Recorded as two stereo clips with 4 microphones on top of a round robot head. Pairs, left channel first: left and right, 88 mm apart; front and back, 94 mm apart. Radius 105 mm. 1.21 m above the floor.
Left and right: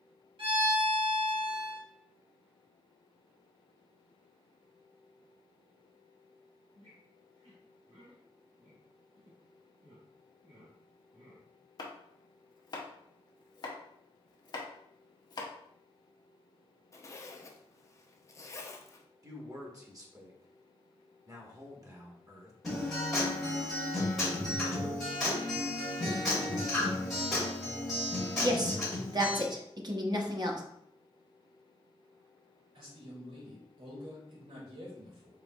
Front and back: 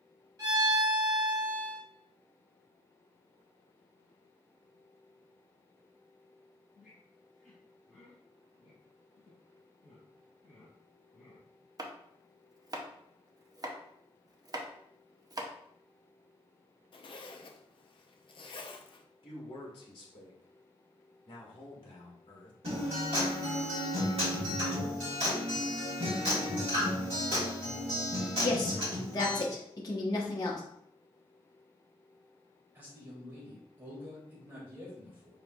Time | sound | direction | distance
0.4 | a violin | 120° right | 1.3 m
6.7 | a squeak | 90° right | 1.8 m
11.8 | chopping | 135° left | 0.7 m
16.9 | a zipper | 35° left | 0.7 m
19.2 | a man speaking | 40° right | 1.3 m
22.6 | a guitar | straight behind | 2.5 m
28.4 | a woman speaking | 50° right | 1.0 m
32.8 | a man speaking | 110° right | 2 m